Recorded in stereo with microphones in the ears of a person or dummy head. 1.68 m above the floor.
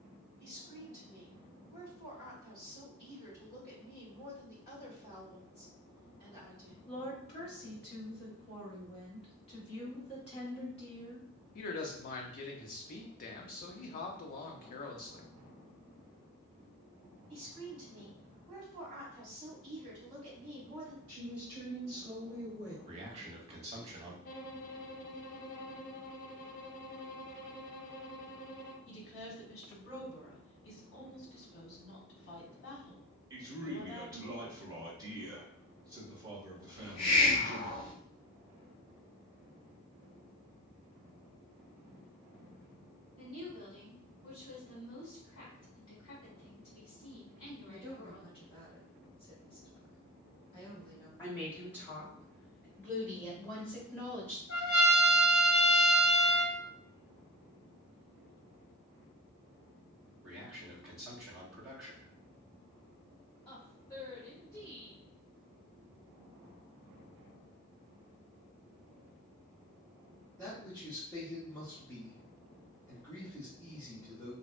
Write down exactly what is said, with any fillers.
He screamed to me, "Wherefore art thou so eager to look at me more than the other foul ones?" And I to him, "Lord, Percy to the quarry went, to view the tender deer." Peter doesn't mind getting his feet damp, so he hopped along carelessly. He screamed to me, "Wherefore art thou so eager to look at me more than..." She was turning slowly away. Reaction of consumption on... He declares that Mister Browborough is almost disposed not to fight the battle. "It's really a delightful idea," said the father of the family. The new building, which was the most cracked and decrepit thing to be seen anywhere in the world. "I don't know much about it," said Miss Todd. "I only know..." I made him talk. Gloody at once acknowledged. Reaction of consumption on production. A third indeed. That which is fated must be, and grief is easy to those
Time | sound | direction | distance
0.4 | a woman speaking | 55° left (ahead or behind) | 1.5 m
6.9 | a woman speaking | 35° left (ahead or behind) | 1.0 m
11.6 | a man speaking | 50° left (ahead or behind) | 0.5 m
17.3 | a woman speaking | 40° right (ahead or behind) | 1.0 m
21.1 | a woman speaking | 10° right (ahead or behind) | 1.0 m
22.9 | a man speaking | 40° right (ahead or behind) | 0.6 m
24.2 | a violin | 45° left (ahead or behind) | 0.5 m
28.9 | a woman speaking | 70° left (ahead or behind) | 1.1 m
33.3 | a man speaking | 20° right (ahead or behind) | 1.0 m
36.8 | a hiss | 45° left (ahead or behind) | 1.9 m
43.2 | a woman speaking | 65° left (ahead or behind) | 1.5 m
47.7 | a woman speaking | 35° left (ahead or behind) | 0.8 m
51.2 | a woman speaking | 10° left (ahead or behind) | 1.3 m
52.8 | a woman speaking | 15° left (ahead or behind) | 1.3 m
54.5 | a trumpet | 75° left (ahead or behind) | 1.4 m
60.2 | a man speaking | 5° right (ahead or behind) | 0.7 m
63.5 | a woman speaking | 25° left (ahead or behind) | 0.7 m
70.4 | a man speaking | 20° left (ahead or behind) | 0.8 m